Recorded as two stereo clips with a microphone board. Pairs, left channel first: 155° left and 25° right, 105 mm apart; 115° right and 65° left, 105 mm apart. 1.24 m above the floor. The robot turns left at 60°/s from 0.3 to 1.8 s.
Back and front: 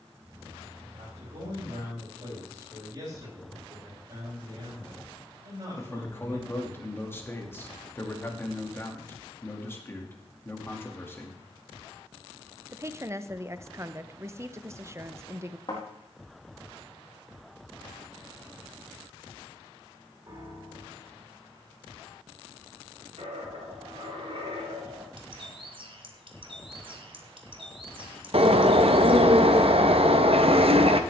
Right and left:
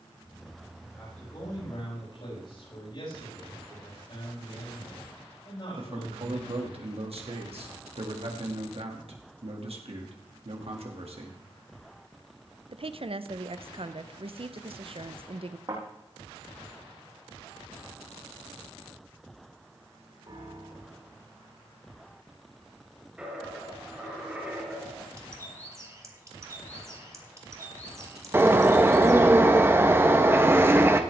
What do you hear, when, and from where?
0.9 s a man speaking: 20° right, 8 m; by 6.8 s 70° right, 8 m
5.8 s a man speaking: 90° left, 2.5 m
12.7 s a woman speaking: 40° left, 0.8 m
15.7 s a thud: 115° left, 5 m
20.3 s a piano: 30° left, 5.5 m
23.2 s a dropped coin: 10° right, 4 m
25.2 s a bird: 10° left, 1.8 m
28.3 s a bird: straight ahead, 1.0 m